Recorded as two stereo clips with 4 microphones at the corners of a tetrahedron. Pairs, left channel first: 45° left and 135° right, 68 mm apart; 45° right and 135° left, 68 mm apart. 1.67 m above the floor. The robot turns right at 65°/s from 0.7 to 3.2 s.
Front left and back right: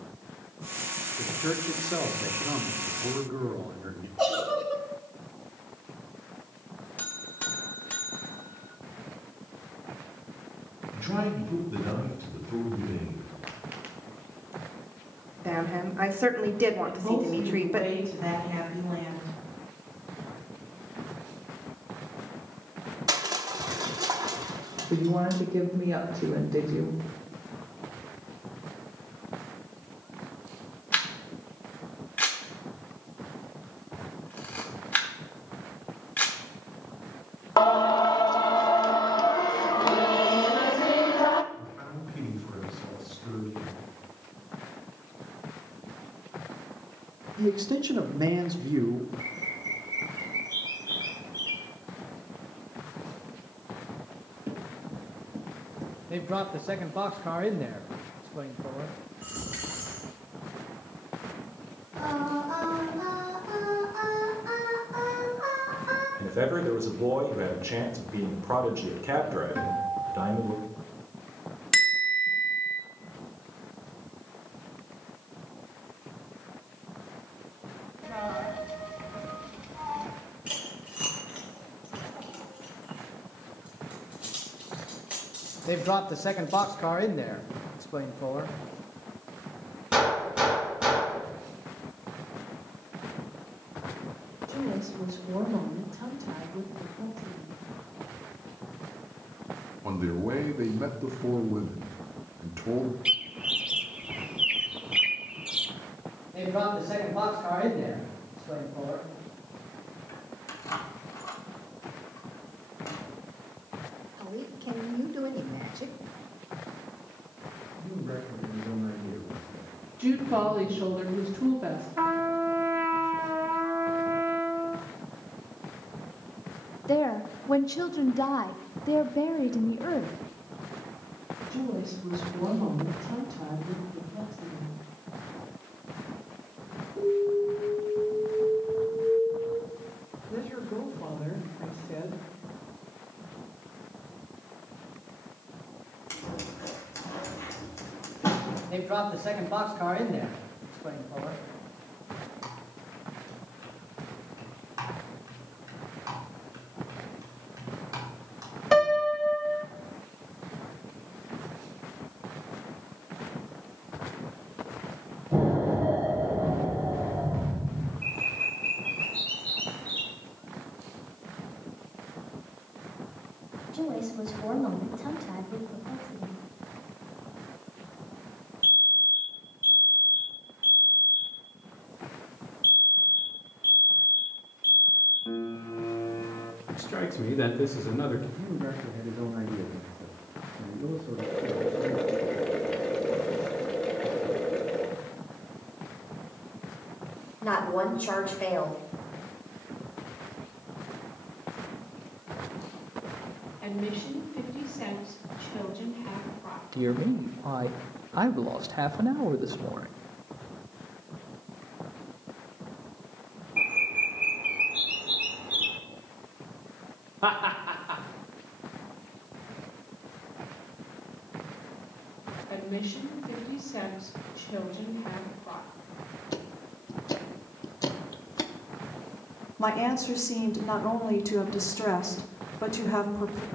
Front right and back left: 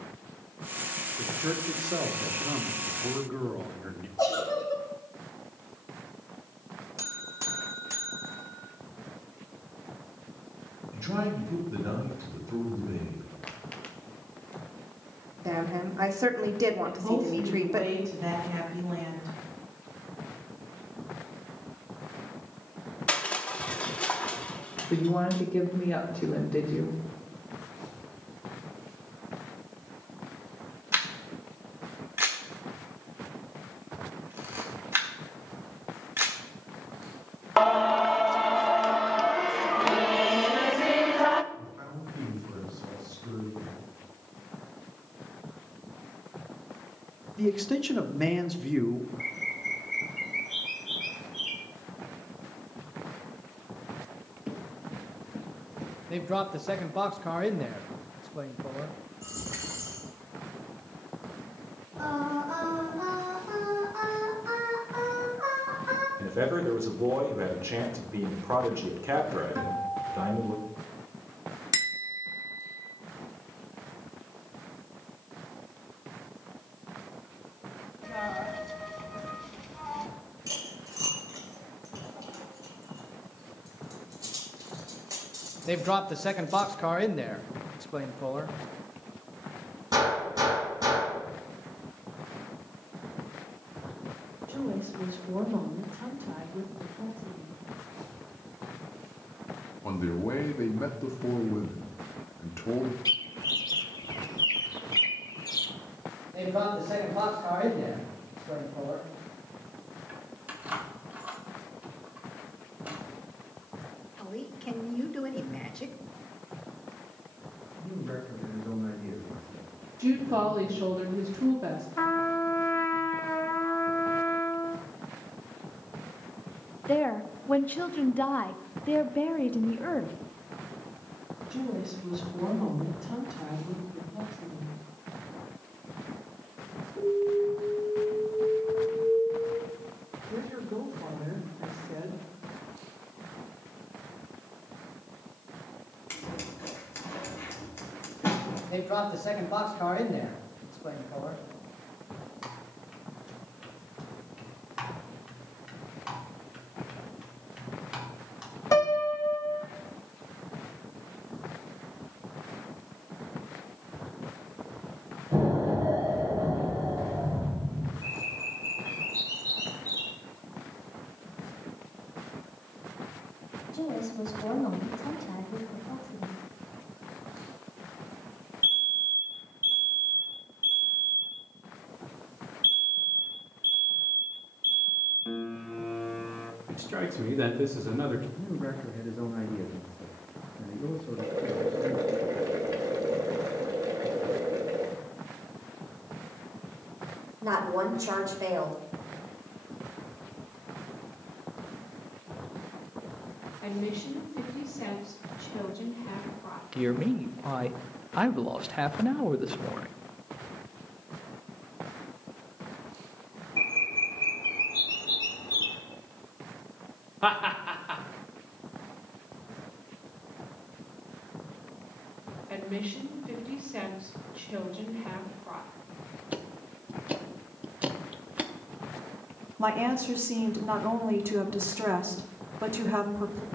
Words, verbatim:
The church itself had come to the poor girl and her need. He tried to put the knife to the throat of the babe. Damn him. I certainly did want to see Dimitri, but... way to that happy land. So you wanted to give me up to him, did you? The extension of man's view They've dropped the second boxcar in there, explained Fuller. And if ever there was a boy who had a chance of being a prodigy at cab driving, Diamond would... They've dropped the second boxcar in there, explained Fuller. Joyce was for a moment tongue-tied with difficulty. On their way, they met the four women and told... They've dropped the second boxcar in there, explained Fuller. Can you do any magic? You recommend his own idea. Jude Foley shouldered his tool vest. There, when children die, they are buried in the earth. Joyce was for a moment tongue-tied with perplexity. Let her go, Father, I said. They've dropped the second boxcar in there, explained Fuller. Joyce was for a moment tongue-tied with perplexity. It strikes me that this is another... New director had his own idea. And it was sort of... Not one charge failed. Admission fifty cents. Children have brought. Dear me, I, I've lost half an hour this morning. Admission fifty cents. Children have brought. My answer seemed not only to have distressed, but to have perplexed.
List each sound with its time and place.
1.2 s a man speaking: 80° left, 1.3 m; by 4.1 s 150° right, 1.3 m
4.2 s a giggle: 55° right, 4.5 m
7.0 s a buzzer: 105° left, 1.1 m
10.9 s a man speaking: 175° left, 5 m
13.4 s footsteps: 100° right, 1.9 m
15.4 s a woman speaking: 170° left, 1.2 m
16.8 s a woman speaking: 175° left, 5 m
23.1 s crushing: 115° right, 0.6 m
24.9 s a woman speaking: 110° right, 1.3 m
30.9 s a camera shutter: 100° left, 1.8 m
37.6 s singing: 45° left, 0.6 m
41.5 s a man speaking: 135° left, 6 m
47.4 s a man speaking: 135° right, 0.8 m
49.2 s a bird: 130° right, 1.4 m
54.5 s running footsteps: 160° right, 2 m; by 56.0 s 125° right, 2.5 m
56.1 s a man speaking: 145° right, 0.5 m
59.2 s a dropped coin: 170° left, 3 m
62.0 s singing: 175° right, 5.5 m
66.2 s a man speaking: straight behind, 1.5 m
69.5 s a guitar: 170° left, 2 m
71.7 s a bell: 130° left, 2 m
78.0 s a dropped coin: 125° right, 1.6 m
80.5 s cutlery clinking: 155° left, 4.5 m
85.7 s a man speaking: 40° left, 0.8 m
89.9 s a gunshot: 150° left, 6 m
94.5 s a woman speaking: 165° right, 2 m
99.8 s a man speaking: 90° right, 0.9 m
103.0 s a bird: 60° right, 0.5 m
106.3 s a man speaking: 155° left, 3 m
110.1 s keys jangling: 75° left, 2.5 m
114.2 s a man speaking: 120° right, 1.2 m
117.8 s a man speaking: 145° right, 4.5 m
120.0 s a woman speaking: 165° left, 1.3 m
122.0 s a trumpet: 90° right, 0.9 m
126.9 s a woman speaking: 20° left, 0.7 m
131.5 s a woman speaking: 140° right, 3.5 m
137.0 s an alarm: 110° right, 3 m
140.3 s a woman speaking: 105° left, 2 m
146.1 s scissors: 5° left, 2.5 m
148.7 s a man speaking: 70° right, 3 m
152.4 s typing on a keyboard: 145° right, 3 m
158.7 s a piano: 40° right, 1.0 m
165.3 s an explosion: 170° left, 3.5 m
168.0 s a bird: 115° left, 3 m
173.7 s a woman speaking: 55° right, 4 m
178.6 s a fire alarm: 175° right, 4.5 m
185.2 s a piano: 40° left, 0.9 m
186.7 s a man speaking: 90° left, 1.1 m
188.4 s a man speaking: 120° right, 0.9 m
191.2 s boiling: 125° left, 1.2 m
197.4 s a woman speaking: 110° left, 2.5 m
203.6 s a woman speaking: 25° right, 3.5 m
206.7 s a man speaking: 145° right, 0.5 m
213.6 s a bird: 65° right, 1.1 m
217.2 s laughter: 140° right, 1.5 m
222.5 s a woman speaking: 70° left, 2.5 m
226.3 s ticking: 70° left, 0.7 m
229.6 s a woman speaking: 85° left, 1.3 m